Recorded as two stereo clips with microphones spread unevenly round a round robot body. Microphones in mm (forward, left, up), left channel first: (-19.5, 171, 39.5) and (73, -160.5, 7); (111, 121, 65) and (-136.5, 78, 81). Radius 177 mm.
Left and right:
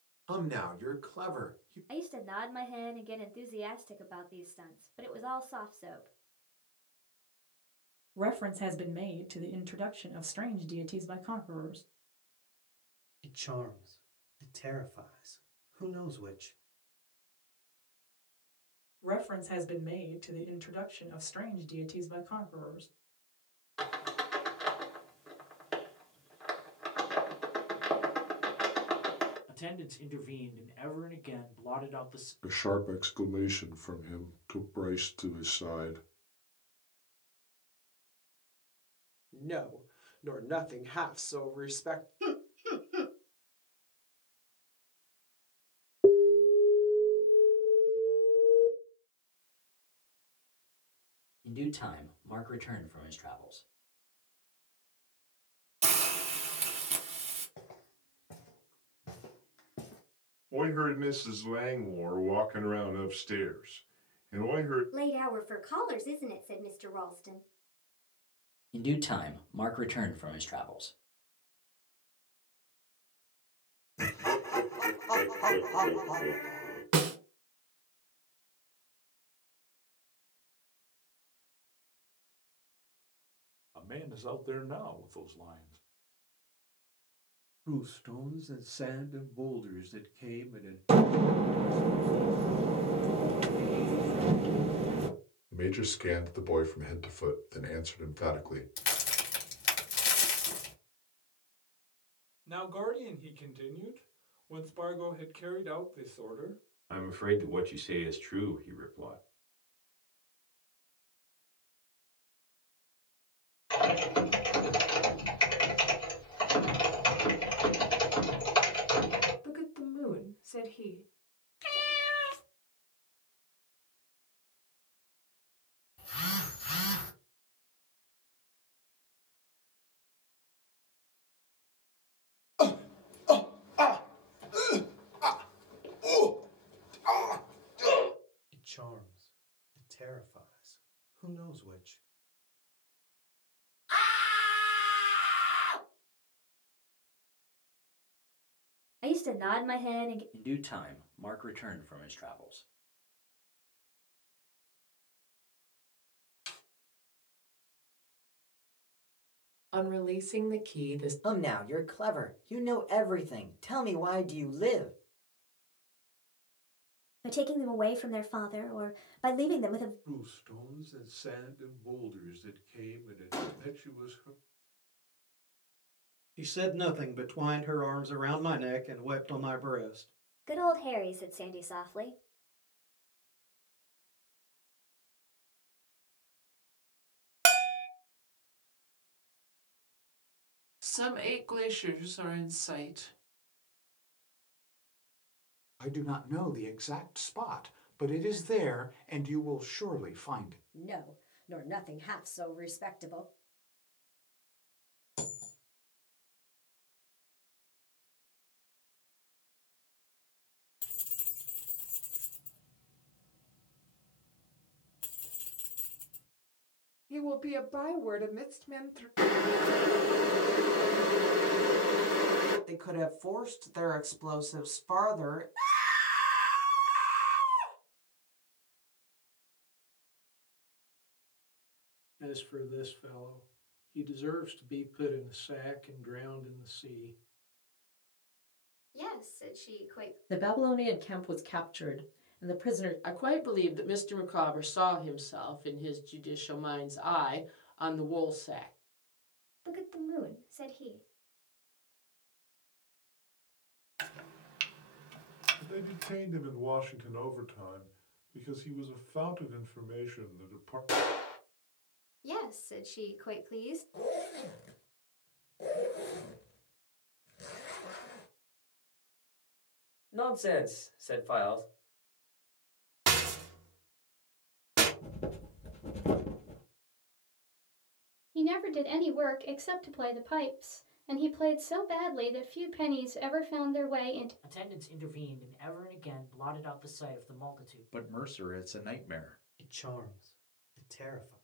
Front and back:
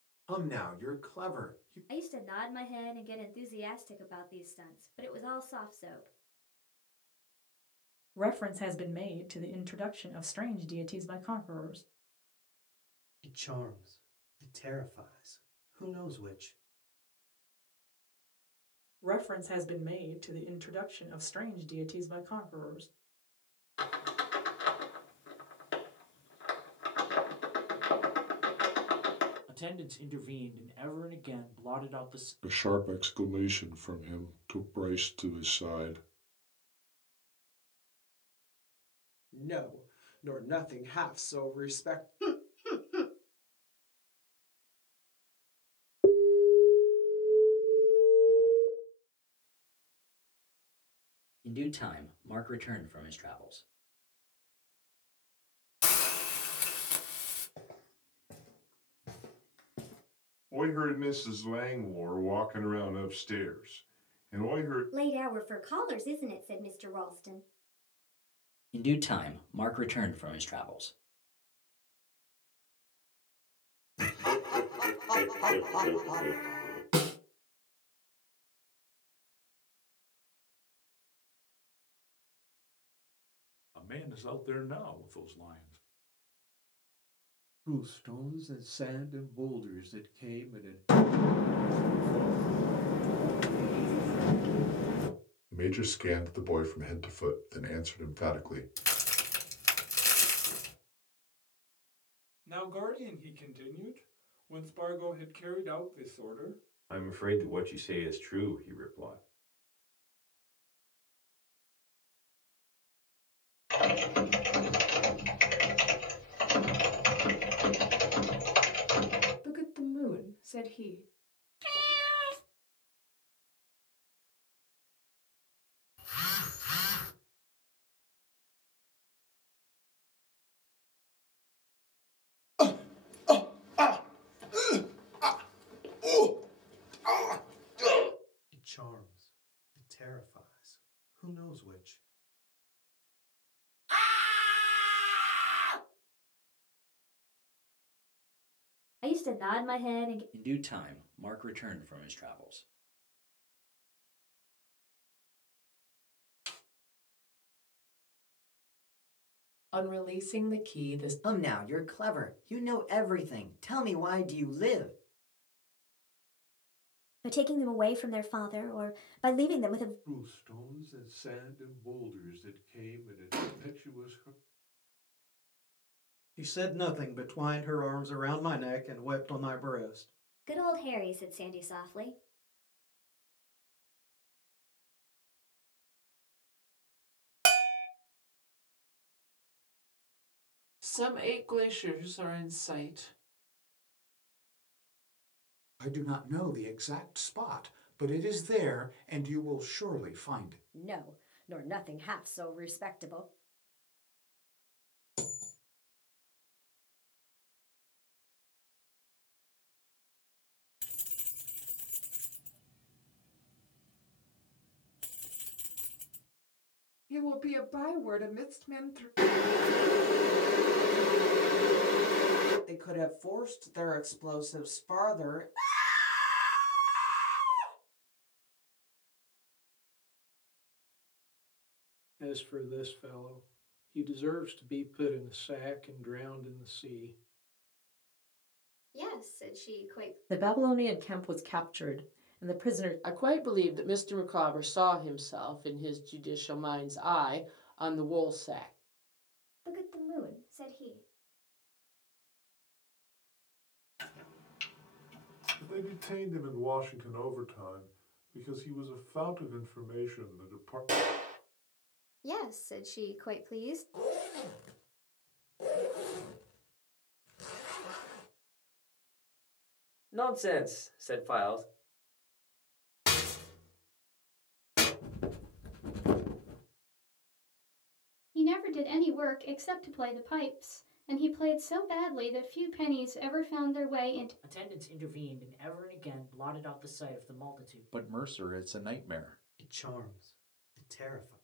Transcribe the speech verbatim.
Come now, you're clever. You I used to nod my head and get enthusiastic about these stunts, but it was all soft soap. Reference has been made to the introduction of strange deities by conquerors. It charms. It terrifies. Who knows which? Reference has been made to the introduction of strange deities by conquerors. Attendants intervened and ever and again blotted out the... A sharp exclamation from him took Bryce to his side. No, nor nothing half so respect... In due time, Mark returned from his travels. I heard Missus Langmore walking around upstairs, and I heard... Late hour for callers, isn't it? Said Mister Ralston. In due time, Mark returned from his travels. A man is out there now with those lines. Through stones and sand and boulders that came and it... Major scanned the boy from head to foot, then answered emphatically. Now, Guardian, he continued, when Spargo had carried out this order. I'm afraid that what you say is true, he replied. Look at the moon, said he. It charms. It terrifies. Who knows which? I used to nod my head and get... In due time, Mark returned from his travels. On releasing the key, this... Come now, you're clever. You know everything. Tell me, why do you live? By taking them away from their father, or by leaving them with a... Through stones and sand and boulders that came in an impetuous... He said nothing, but twined her arms around my neck and wept on my breast. Good old Harry, said Sandy softly. Some eight glaciers are in sight. I do not know the exact spot, but it is there, and you will surely find it. No, nor nothing half so respectable. You will be a byword amidst men through... They could have forced their explosives farther. As for this fellow, he deserves to be put in a sack and drowned in the sea. Yes, said she, quite... The Babylonian camp was captured, and the prisoner... I quite believe that Mister Micawber saw himself in his judicial mind's eye on the wool sack. Look at the moon, said he. They detained him in Washington overtime because he was a fount of information in the department. Yes, said she, quite pleased. Nonsense, said Files. He never did any work except to play the pipes, and he played so badly that few pennies ever found their way into... Attendants intervened and ever and again blotted out the sight of the multitude. But Mercer, it's a nightmare. It charms. It terrifies.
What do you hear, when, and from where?
0.3 s a man speaking: 65° right, 1.3 m
1.9 s a woman speaking: straight ahead, 0.9 m
8.2 s a woman speaking: 75° right, 0.9 m
13.2 s a man speaking: 125° right, 1.4 m
19.0 s a woman speaking: 65° left, 1.9 m
23.8 s a squeak: 10° left, 1.0 m
29.5 s a man speaking: 145° left, 0.9 m
32.4 s a man speaking: 175° right, 0.7 m
39.3 s a woman speaking: 10° left, 1.1 m
42.2 s laughter: 60° right, 1.4 m
46.0 s an alarm: 30° left, 1.4 m
51.4 s a man speaking: 60° left, 2.5 m
55.8 s a hiss: straight ahead, 0.8 m
57.6 s footsteps: 70° left, 2 m; by 60.0 s 45° left, 1.0 m
60.5 s a man speaking: 70° right, 1.5 m
64.9 s a woman speaking: 155° left, 1.3 m
68.7 s a man speaking: 30° left, 0.9 m
74.0 s laughter: 25° left, 0.8 m
76.9 s a snare drum: 130° right, 1.1 m
83.8 s a man speaking: 5° right, 0.9 m
87.7 s a man speaking: 120° right, 0.7 m
90.9 s a door slam: 10° right, 0.7 m
95.5 s a man speaking: 45° left, 1.5 m
98.8 s a crack: 90° left, 2 m
102.5 s a man speaking: 130° right, 1.3 m
106.9 s a man speaking: 90° right, 1.5 m
113.7 s typing on a keyboard: 30° left, 1.6 m
119.4 s a woman speaking: 60° left, 2.5 m
121.6 s a cat meowing: 115° left, 0.8 m
126.0 s a phone buzzing: 30° left, 0.9 m
132.6 s a shout: 95° left, 1.5 m
138.5 s a man speaking: 5° right, 1.1 m
143.9 s a scream: 140° left, 0.9 m
149.0 s a woman speaking: 65° right, 1.0 m
150.3 s a man speaking: 165° right, 0.8 m
156.5 s a snare drum: 105° left, 1.6 m
159.7 s a woman speaking: 30° right, 1.5 m
161.2 s a man speaking: 35° left, 1.2 m
167.2 s a woman speaking: 30° left, 0.7 m
170.1 s a man speaking: 85° right, 1.1 m
173.3 s a gunshot: 170° right, 0.5 m
176.4 s a man speaking: 50° right, 1.0 m
180.5 s a woman speaking: 20° left, 1.3 m
187.4 s a bell: 130° right, 0.7 m
190.8 s a woman speaking: 105° right, 1.1 m
195.8 s a woman speaking: 160° right, 0.9 m
200.7 s a woman speaking: 105° left, 0.8 m
205.2 s a dropped coin: 70° left, 1.5 m
210.8 s keys jangling: 100° left, 2.5 m
217.1 s a woman speaking: 25° left, 1.0 m
219.2 s boiling: 65° left, 2 m
222.7 s a woman speaking: 45° right, 1.7 m
225.6 s a scream: 50° right, 1.4 m
232.2 s a man speaking: 85° left, 1.5 m
238.9 s a woman speaking: 70° left, 2.5 m
240.3 s a woman speaking: 115° left, 0.8 m
243.0 s a woman speaking: 120° left, 0.9 m
249.7 s a woman speaking: 95° right, 1.2 m
254.0 s chopping: 60° right, 0.7 m
255.6 s a man speaking: 95° right, 1.4 m
260.9 s a gunshot: 135° left, 1.0 m
262.2 s a woman speaking: 75° left, 0.8 m
263.9 s a zipper: 45° left, 0.6 m
270.1 s a man speaking: 90° left, 1.8 m
273.1 s a rattle: 35° right, 1.1 m
275.0 s breathing: 30° left, 0.8 m
278.4 s a woman speaking: 25° right, 1.3 m
284.4 s a man speaking: 110° left, 1.8 m
287.9 s a man speaking: 135° left, 0.7 m
289.6 s a man speaking: 35° left, 1.3 m